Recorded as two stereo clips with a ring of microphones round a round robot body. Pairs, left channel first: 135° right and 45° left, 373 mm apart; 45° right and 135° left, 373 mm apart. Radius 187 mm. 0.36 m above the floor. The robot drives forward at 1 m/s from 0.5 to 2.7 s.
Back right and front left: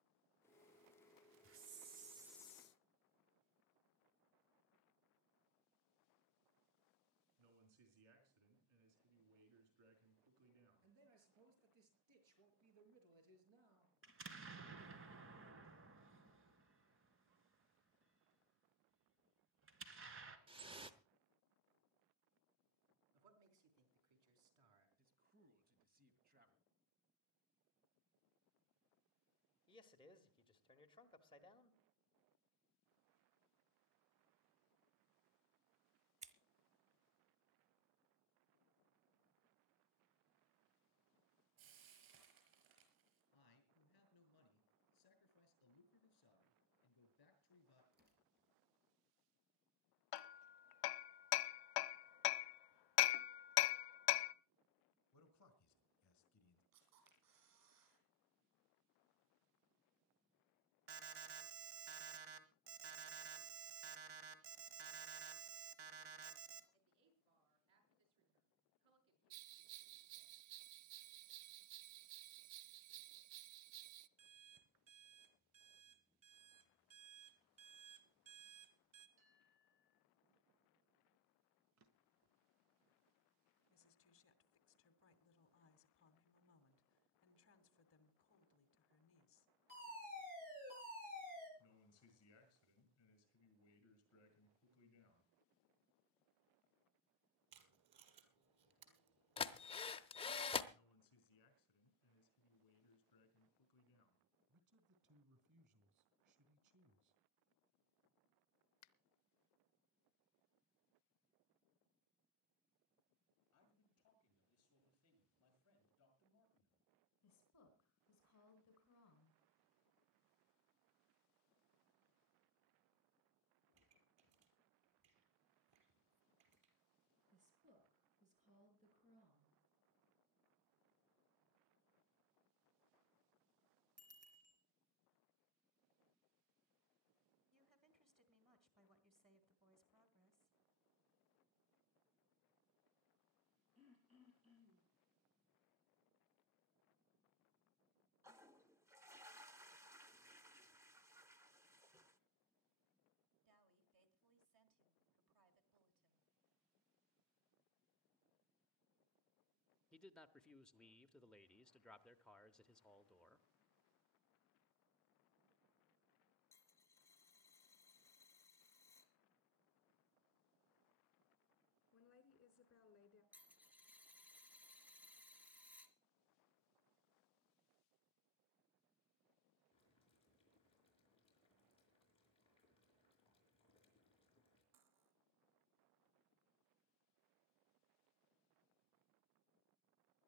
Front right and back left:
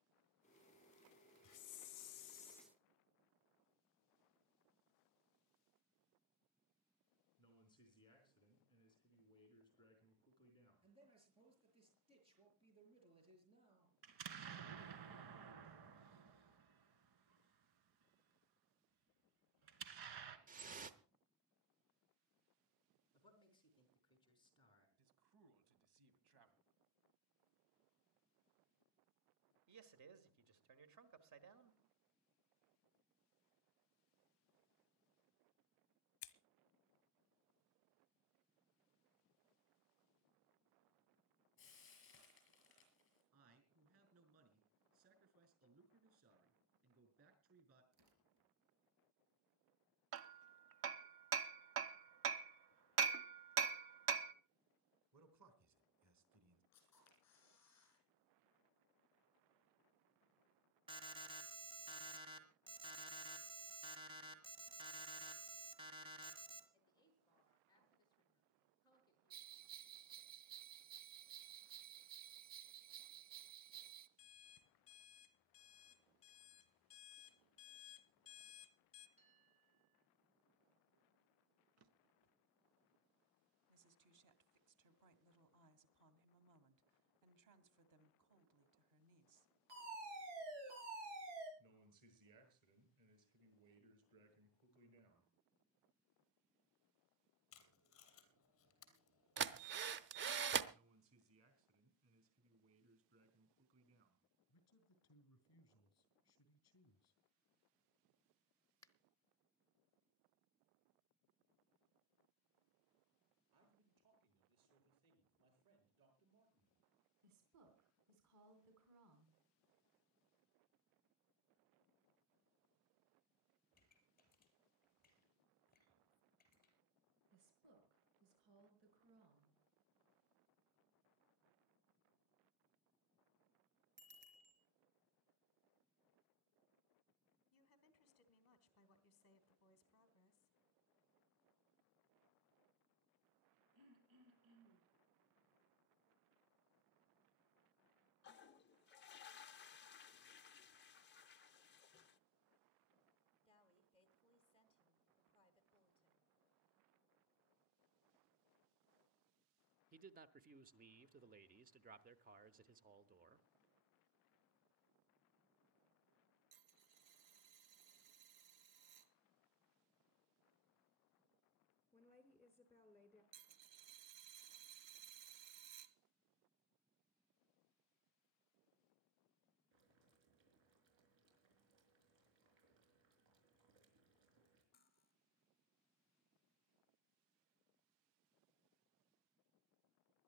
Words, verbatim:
No one sees the accident, and his heavy waders drag him quickly down. And then I suppose that this ditch won't be the riddle it is now. What makes you think the creature's starved? It is cruel to deceive a traveler. Yes, it is, if you just turn your trunk upside down. I, who have no money, sacrifice a lucrative sovereign and go back to revive... What o'clock is it? Asked Gideon. Missus Touchette fixed her bright little eyes upon him a moment, and transferred them coldly to her niece. No one sees the accident, and his heavy waders drag him quickly down. No one sees the accident, and his heavy waders drag him quickly down. Which of the two refusals should he choose? This book was called the Quran. This book was called the Quran. You have interested me much by what you say of the boy's progress. He did not refuse leave to the ladies to drop their cards at his hall door. When Lady Isabel lay down...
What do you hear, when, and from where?
1.4 s a hiss: 10° right, 1.2 m; by 2.8 s 145° right, 0.6 m
7.4 s a man speaking: 35° left, 3.5 m
10.8 s a man speaking: 60° left, 6 m
14.0 s an explosion: 105° left, 1.7 m
20.5 s dripping: 100° left, 1.0 m
23.1 s a man speaking: 30° left, 4 m
25.0 s a man speaking: 110° left, 2 m
29.7 s a man speaking: 150° left, 2.0 m
36.2 s scissors: 25° right, 1.1 m
41.6 s frying: 15° left, 6 m
43.3 s a man speaking: 170° right, 5.5 m
47.9 s tearing paper: 110° left, 4 m
50.1 s hammering: 170° right, 0.6 m
55.1 s a man speaking: straight behind, 3.5 m
56.7 s a camera shutter: 5° left, 4.5 m
60.9 s an alarm: 60° left, 1.7 m
66.7 s a woman speaking: 35° left, 6.5 m
69.3 s a bell: 65° left, 0.7 m
74.2 s an alarm clock: 5° right, 1.7 m
79.2 s a bell: 60° left, 7 m
81.8 s a drawer: 85° left, 0.8 m
83.7 s a woman speaking: 170° left, 2 m
89.7 s a fire alarm: 115° left, 10 m
91.6 s a man speaking: 175° left, 7.5 m
97.5 s tape being pulled: 10° left, 2.5 m
99.4 s a drill: 160° left, 0.8 m
100.7 s a man speaking: 170° right, 4.5 m
104.5 s a man speaking: straight ahead, 3.5 m
108.8 s a finger snap: 125° right, 0.7 m
113.5 s a man speaking: 175° left, 8.5 m
117.2 s a woman speaking: straight behind, 3 m
123.7 s a pop: 25° left, 4 m
127.3 s a woman speaking: 115° left, 6.5 m
134.0 s a bicycle bell: 95° left, 4.5 m
137.5 s a woman speaking: 20° right, 1.5 m
143.8 s throat clearing: 120° left, 6 m
148.2 s a toilet flushing: 30° right, 0.7 m
153.4 s a woman speaking: 30° left, 2.0 m
159.9 s a man speaking: 140° left, 0.8 m
166.5 s a dropped coin: 140° left, 1.4 m
171.9 s a woman speaking: 125° right, 1.5 m
173.3 s a dropped coin: 130° left, 1.2 m
179.7 s boiling: 150° left, 5 m
184.7 s cutlery clinking: 20° left, 2 m